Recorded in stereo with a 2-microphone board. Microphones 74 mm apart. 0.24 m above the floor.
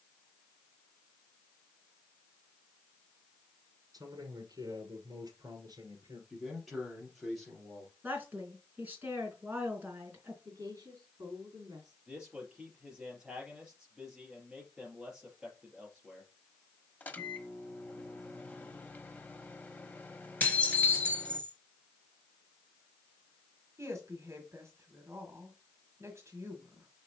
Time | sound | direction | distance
3.9 | a man speaking | 60° right (ahead or behind) | 2.5 m
6.3 | a man speaking | centre (ahead or behind) | 4.5 m
8.0 | a woman speaking | 25° right (ahead or behind) | 3 m
10.4 | a woman speaking | 50° right (ahead or behind) | 2.5 m
12.1 | a man speaking | 10° right (ahead or behind) | 4.5 m
17.0 | a microwave | 25° left (ahead or behind) | 1.0 m
20.4 | dishes clattering | 20° left (ahead or behind) | 2.5 m
23.8 | a woman speaking | 40° right (ahead or behind) | 1.8 m